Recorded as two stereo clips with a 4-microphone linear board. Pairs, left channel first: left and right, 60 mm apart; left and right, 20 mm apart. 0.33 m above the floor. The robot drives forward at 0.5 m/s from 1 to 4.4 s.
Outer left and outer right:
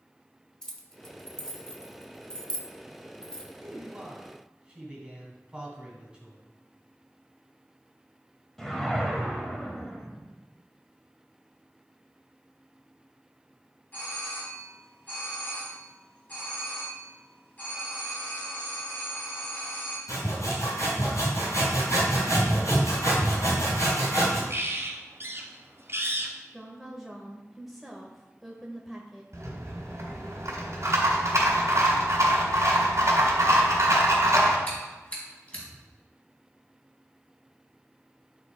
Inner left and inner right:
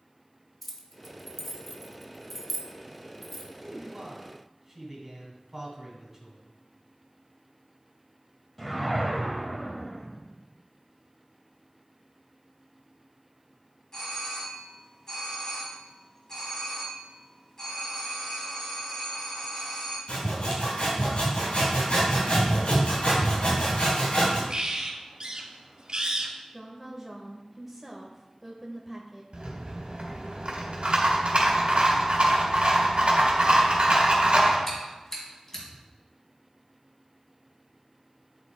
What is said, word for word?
Why? She began, faltering with joy. Don Valjean himself opened the packet.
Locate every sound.
0.6 s keys jangling: 10° left (ahead or behind), 1.0 m
3.6 s a man speaking: 20° right (ahead or behind), 1.9 m; by 6.5 s 15° right (ahead or behind), 2 m
8.6 s a whoosh: 5° left (ahead or behind), 1.2 m
13.9 s a doorbell: 30° left (ahead or behind), 2.5 m
20.1 s sawing: 65° left (ahead or behind), 3.5 m
24.5 s a bird: 45° right (ahead or behind), 1.3 m
26.5 s a woman speaking: centre (ahead or behind), 0.9 m
29.3 s a rattle: 55° right (ahead or behind), 2 m
34.7 s chewing: 25° left (ahead or behind), 2.5 m